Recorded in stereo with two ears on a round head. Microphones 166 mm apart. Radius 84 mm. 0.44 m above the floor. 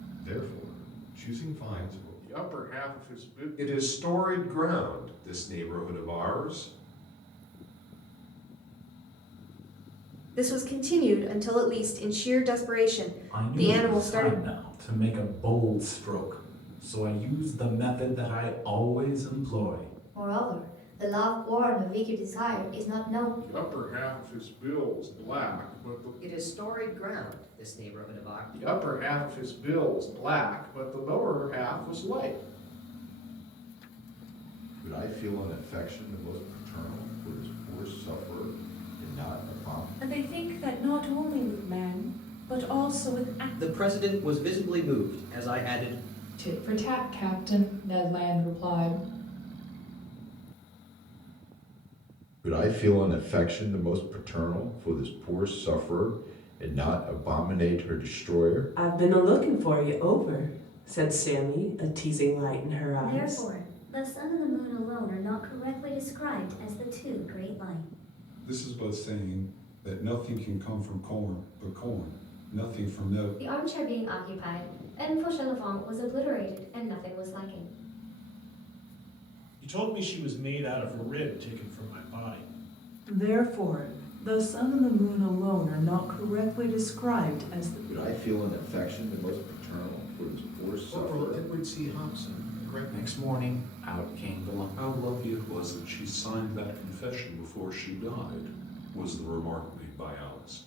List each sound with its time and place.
0.2 s a man speaking: 50° left (ahead or behind), 1.5 m
2.2 s a man speaking: 5° left (ahead or behind), 0.9 m
3.6 s a man speaking: 15° left (ahead or behind), 1.7 m
10.4 s a woman speaking: 5° right (ahead or behind), 0.8 m
13.3 s a man speaking: 15° right (ahead or behind), 1.8 m
20.1 s a woman speaking: 20° right (ahead or behind), 1.1 m
23.4 s a man speaking: 25° left (ahead or behind), 1.0 m
26.2 s a man speaking: 30° left (ahead or behind), 1.6 m
28.5 s a man speaking: 15° left (ahead or behind), 1.5 m
34.8 s a man speaking: 15° left (ahead or behind), 2.0 m
40.0 s a woman speaking: 10° left (ahead or behind), 1.5 m
43.6 s a man speaking: 10° right (ahead or behind), 0.8 m
46.4 s a woman speaking: 30° left (ahead or behind), 1.8 m
52.4 s a man speaking: 10° right (ahead or behind), 0.9 m
58.8 s a woman speaking: 25° left (ahead or behind), 1.1 m
63.0 s a woman speaking: 25° left (ahead or behind), 1.9 m
68.5 s a man speaking: 35° left (ahead or behind), 1.6 m
73.4 s a woman speaking: 15° left (ahead or behind), 2.0 m
79.6 s a man speaking: 25° right (ahead or behind), 0.8 m
83.1 s a woman speaking: centre (ahead or behind), 0.8 m
87.9 s a man speaking: 5° left (ahead or behind), 1.0 m
90.9 s a man speaking: centre (ahead or behind), 1.8 m
92.9 s a man speaking: 10° left (ahead or behind), 0.8 m
94.8 s a man speaking: 5° left (ahead or behind), 1.4 m